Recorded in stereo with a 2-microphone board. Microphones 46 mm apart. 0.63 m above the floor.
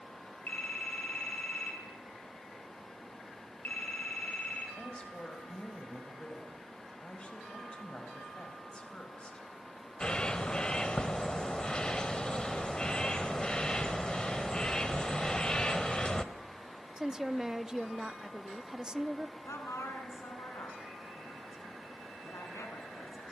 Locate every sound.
0.5 s a phone ringing: 35° left (ahead or behind), 6.5 m
4.8 s a woman speaking: 20° left (ahead or behind), 4 m
10.0 s a bird: 20° left (ahead or behind), 1.3 m
17.0 s a woman speaking: 15° right (ahead or behind), 0.7 m
19.4 s a woman speaking: 80° left, 6 m